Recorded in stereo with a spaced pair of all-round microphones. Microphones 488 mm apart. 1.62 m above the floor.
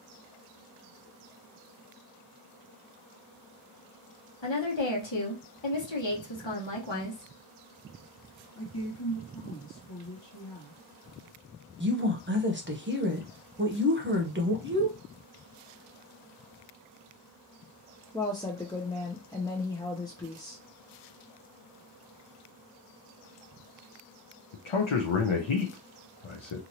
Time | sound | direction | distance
4.4 | a woman speaking | 65° left (ahead or behind) | 1.0 m
8.6 | a woman speaking | 80° left | 1.5 m
11.8 | a woman speaking | 25° right (ahead or behind) | 0.8 m
18.1 | a woman speaking | 10° left (ahead or behind) | 0.5 m
24.5 | a man speaking | 70° left (ahead or behind) | 0.6 m